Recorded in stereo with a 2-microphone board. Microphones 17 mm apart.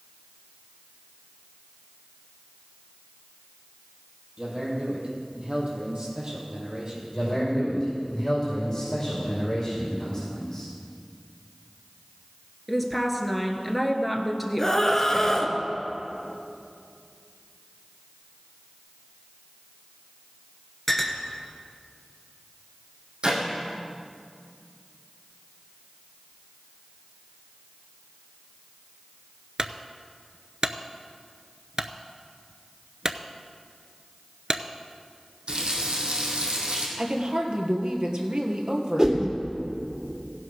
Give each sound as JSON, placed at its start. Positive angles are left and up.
{"t": 4.4, "sound": "a man speaking", "side_deg": -60, "distance_m": 4.5}
{"t": 7.1, "sound": "a man speaking", "side_deg": 20, "distance_m": 5.5}
{"t": 12.7, "sound": "a woman speaking", "side_deg": 0, "distance_m": 1.5}
{"t": 14.6, "sound": "a scream", "side_deg": 20, "distance_m": 1.4}
{"t": 20.9, "sound": "a clink", "side_deg": 5, "distance_m": 1.2}
{"t": 23.2, "sound": "a clap", "side_deg": -50, "distance_m": 3.0}
{"t": 29.6, "sound": "a clunk", "side_deg": -35, "distance_m": 0.6}
{"t": 35.5, "sound": "a running tap", "side_deg": -60, "distance_m": 2.5}
{"t": 37.0, "sound": "a woman speaking", "side_deg": -60, "distance_m": 1.9}
{"t": 39.0, "sound": "a whoosh", "side_deg": -35, "distance_m": 2.5}